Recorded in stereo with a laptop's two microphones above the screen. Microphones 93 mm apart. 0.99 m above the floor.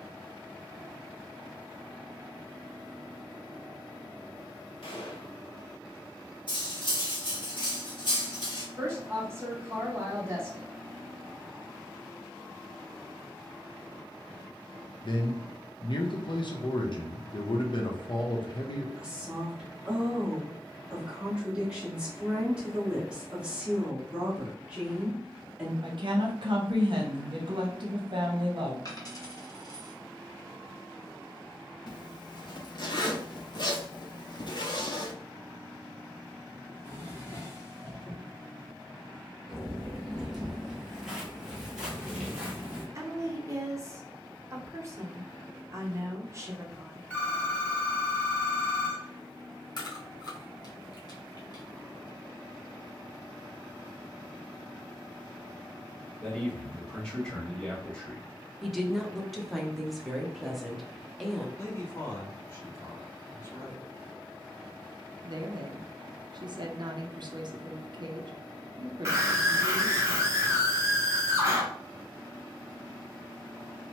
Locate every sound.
4.8 s a gunshot: 75° left (ahead or behind), 0.7 m
6.5 s cutlery clinking: 60° left (ahead or behind), 1.2 m
8.8 s a woman speaking: 25° right (ahead or behind), 0.9 m
15.0 s a man speaking: 60° left (ahead or behind), 0.7 m
19.0 s a woman speaking: 10° right (ahead or behind), 1.2 m
25.8 s a woman speaking: 60° right (ahead or behind), 0.8 m
28.9 s a dropped coin: 40° left (ahead or behind), 1.0 m
31.9 s a zipper: 50° left (ahead or behind), 0.6 m
36.7 s a drawer: 30° left (ahead or behind), 0.7 m
39.5 s footsteps: centre (ahead or behind), 1.3 m; by 42.9 s 10° right (ahead or behind), 1.5 m
43.0 s a woman speaking: 30° right (ahead or behind), 0.7 m
47.1 s a phone ringing: 15° left (ahead or behind), 1.3 m
49.8 s chewing: 45° left (ahead or behind), 0.9 m
56.2 s a man speaking: 10° left (ahead or behind), 1.1 m
58.6 s a woman speaking: centre (ahead or behind), 0.7 m
61.6 s a man speaking: 30° left (ahead or behind), 1.4 m
65.2 s a woman speaking: 50° right (ahead or behind), 0.5 m
69.0 s a scream: 30° right (ahead or behind), 0.8 m